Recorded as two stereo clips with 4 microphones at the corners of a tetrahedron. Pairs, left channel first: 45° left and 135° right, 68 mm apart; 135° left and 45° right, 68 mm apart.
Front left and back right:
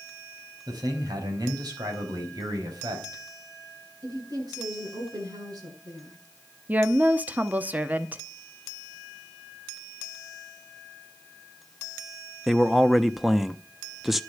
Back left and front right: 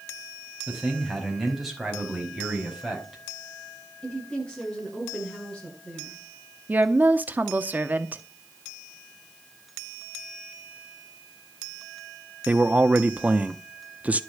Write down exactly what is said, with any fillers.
The thing had an indescribably eerie effect. And he thinks there's an open house up there. Your most humble servant. They were already playing.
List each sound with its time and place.
0.7 s a man speaking: 135° right, 5 m
4.0 s a woman speaking: 145° right, 8.5 m
6.7 s a woman speaking: 90° right, 0.9 m
12.5 s a man speaking: 55° right, 0.6 m